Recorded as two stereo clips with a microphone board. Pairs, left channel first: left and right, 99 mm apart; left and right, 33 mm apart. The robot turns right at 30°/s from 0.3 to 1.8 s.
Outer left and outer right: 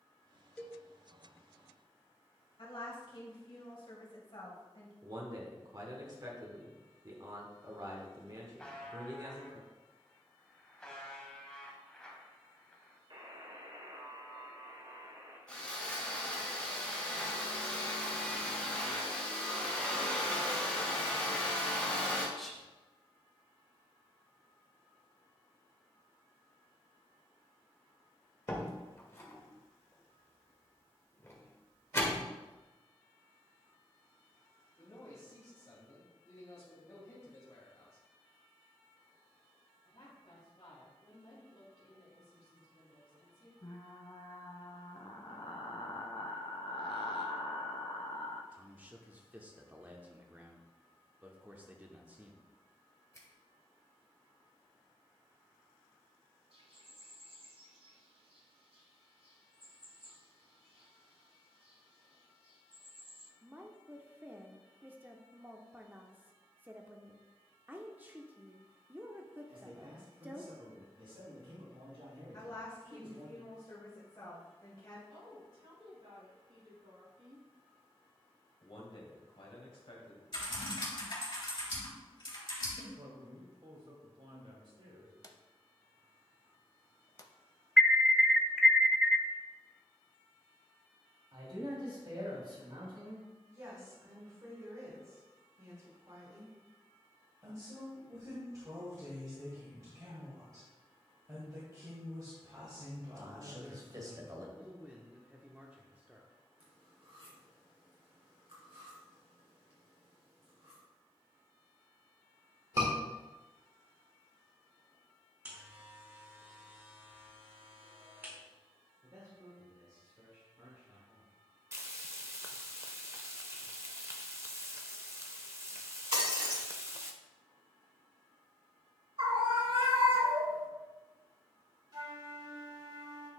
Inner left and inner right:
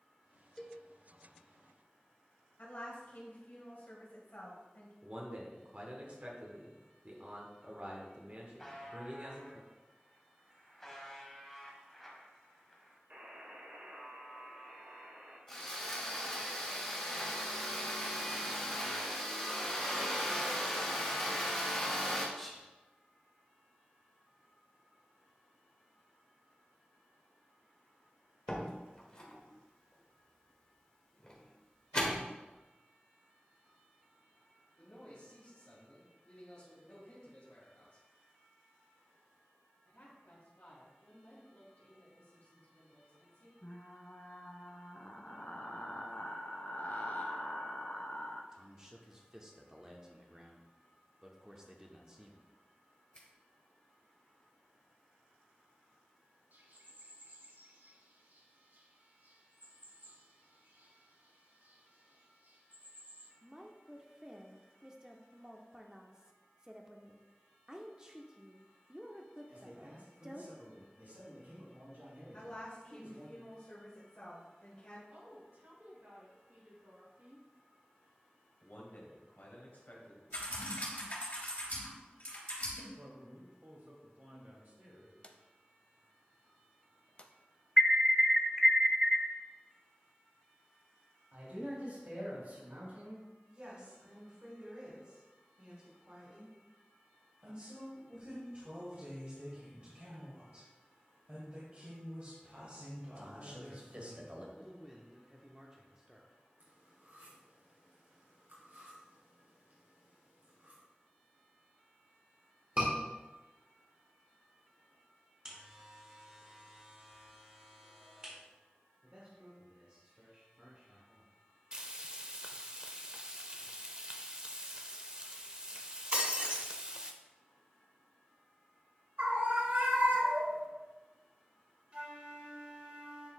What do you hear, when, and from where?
0.6 s a cowbell: 15° left (ahead or behind), 1.0 m; by 0.8 s 5° left (ahead or behind), 1.0 m
2.6 s a woman speaking: 60° left (ahead or behind), 2.5 m
5.0 s a man speaking: 40° right (ahead or behind), 1.2 m
8.6 s a buzzer: 10° left (ahead or behind), 1.3 m
13.1 s a buzzer: 60° right (ahead or behind), 1.7 m
15.5 s sawing: 10° left (ahead or behind), 2 m
22.4 s whispering: centre (ahead or behind), 1.3 m
28.5 s a door slam: 30° left (ahead or behind), 1.3 m
34.8 s a man speaking: 30° left (ahead or behind), 2 m
39.9 s a woman speaking: 50° left (ahead or behind), 3 m
43.6 s frying: 65° left (ahead or behind), 1.1 m
48.5 s a man speaking: 15° right (ahead or behind), 0.8 m
53.1 s a finger snap: 35° left (ahead or behind), 1.2 m
56.5 s a bird: 85° right, 1.1 m
63.4 s a woman speaking: 20° right (ahead or behind), 0.7 m
69.5 s a man speaking: 75° right (ahead or behind), 3 m
72.3 s a woman speaking: 35° left (ahead or behind), 1.4 m
75.1 s a woman speaking: 65° right (ahead or behind), 3 m
78.6 s a man speaking: 65° left (ahead or behind), 1.9 m
80.3 s typing on a keyboard: 50° left (ahead or behind), 3 m
83.0 s a man speaking: 60° right (ahead or behind), 2 m
85.2 s a drawer: 35° left (ahead or behind), 0.5 m
87.8 s an alarm: centre (ahead or behind), 0.5 m
91.3 s a man speaking: 60° right (ahead or behind), 3.5 m
93.5 s a woman speaking: 40° right (ahead or behind), 2.0 m
97.4 s a woman speaking: 40° right (ahead or behind), 1.9 m
103.2 s a man speaking: 40° right (ahead or behind), 1.6 m
104.5 s a man speaking: 15° right (ahead or behind), 0.7 m
106.6 s cutlery clinking: 70° right (ahead or behind), 3 m
112.8 s a scream: 30° right (ahead or behind), 1.6 m
115.5 s a buzzer: 20° right (ahead or behind), 1.1 m
119.0 s a man speaking: 35° right (ahead or behind), 1.4 m
121.7 s frying: 30° right (ahead or behind), 0.6 m
126.1 s breaking glass: 45° right (ahead or behind), 1.1 m
129.2 s a scream: 65° right (ahead or behind), 2 m
131.9 s a flute: 45° right (ahead or behind), 1.4 m